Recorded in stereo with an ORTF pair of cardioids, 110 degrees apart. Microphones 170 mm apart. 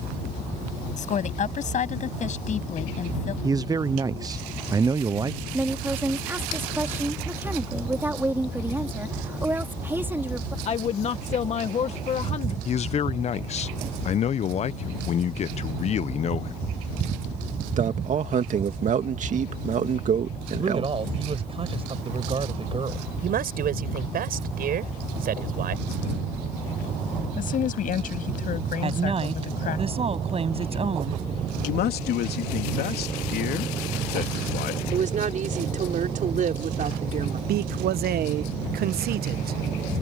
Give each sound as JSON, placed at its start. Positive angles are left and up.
{"t": 1.0, "sound": "a woman speaking", "azimuth_deg": 45}
{"t": 3.4, "sound": "a man speaking", "azimuth_deg": -25}
{"t": 5.5, "sound": "a woman speaking", "azimuth_deg": -10}
{"t": 10.7, "sound": "a woman speaking", "azimuth_deg": 40}
{"t": 12.7, "sound": "a man speaking", "azimuth_deg": 40}
{"t": 17.8, "sound": "a man speaking", "azimuth_deg": -45}
{"t": 20.6, "sound": "a man speaking", "azimuth_deg": -35}
{"t": 23.2, "sound": "a man speaking", "azimuth_deg": -60}
{"t": 27.4, "sound": "a woman speaking", "azimuth_deg": 55}
{"t": 28.8, "sound": "a woman speaking", "azimuth_deg": -35}
{"t": 31.6, "sound": "a man speaking", "azimuth_deg": 70}
{"t": 34.9, "sound": "a woman speaking", "azimuth_deg": -50}
{"t": 37.5, "sound": "a man speaking", "azimuth_deg": -65}